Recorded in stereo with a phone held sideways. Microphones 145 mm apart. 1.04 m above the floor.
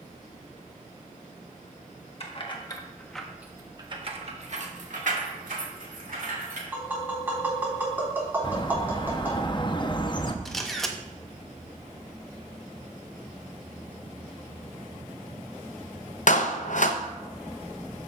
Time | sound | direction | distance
2.2 | keys jangling | 45° left (ahead or behind) | 1.1 m
6.7 | tapping | 15° right (ahead or behind) | 3 m
8.4 | a bird | 35° left (ahead or behind) | 0.5 m
10.4 | a camera shutter | centre (ahead or behind) | 0.8 m
16.3 | a clap | 60° left (ahead or behind) | 0.6 m